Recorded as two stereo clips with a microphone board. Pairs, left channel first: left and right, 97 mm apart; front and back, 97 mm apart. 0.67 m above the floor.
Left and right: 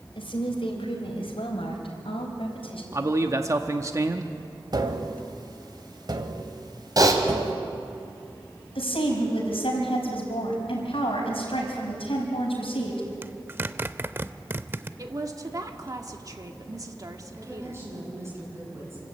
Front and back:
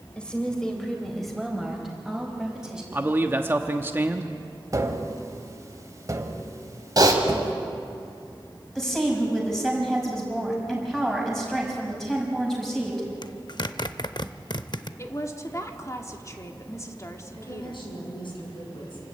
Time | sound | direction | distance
0.1 | a woman speaking | 75° left | 3 m
2.9 | a man speaking | 125° right | 0.9 m
4.7 | tapping | 130° right | 1.3 m
7.0 | typing on a keyboard | 135° right | 2 m
8.8 | a woman speaking | 85° left | 5 m
13.2 | a zipper | 25° right | 0.5 m
15.0 | a woman speaking | 50° right | 1.7 m
17.3 | a woman speaking | 30° right | 8.5 m